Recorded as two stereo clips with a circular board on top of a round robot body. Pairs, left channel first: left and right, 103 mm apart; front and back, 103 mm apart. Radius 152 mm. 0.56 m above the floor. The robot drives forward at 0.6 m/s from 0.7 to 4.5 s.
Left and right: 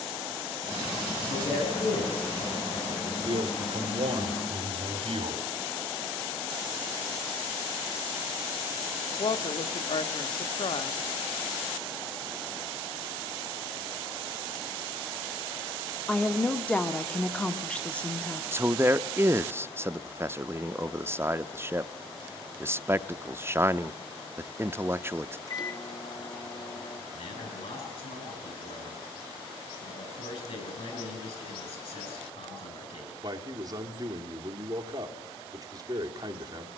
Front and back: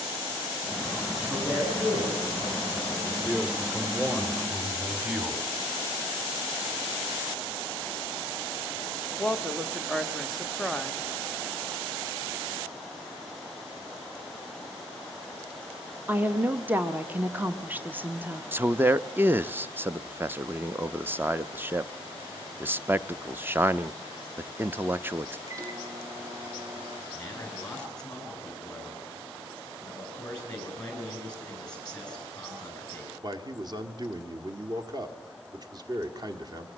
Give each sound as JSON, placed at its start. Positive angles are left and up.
{"t": 1.2, "sound": "a man speaking", "azimuth_deg": 110, "distance_m": 8.0}
{"t": 3.2, "sound": "a man speaking", "azimuth_deg": -95, "distance_m": 2.5}
{"t": 9.2, "sound": "a woman speaking", "azimuth_deg": 90, "distance_m": 1.0}
{"t": 16.1, "sound": "a woman speaking", "azimuth_deg": 150, "distance_m": 1.2}
{"t": 18.5, "sound": "a man speaking", "azimuth_deg": -130, "distance_m": 0.6}
{"t": 25.5, "sound": "a microwave", "azimuth_deg": 130, "distance_m": 1.6}
{"t": 27.1, "sound": "a man speaking", "azimuth_deg": 80, "distance_m": 9.0}
{"t": 33.2, "sound": "a man speaking", "azimuth_deg": -140, "distance_m": 1.7}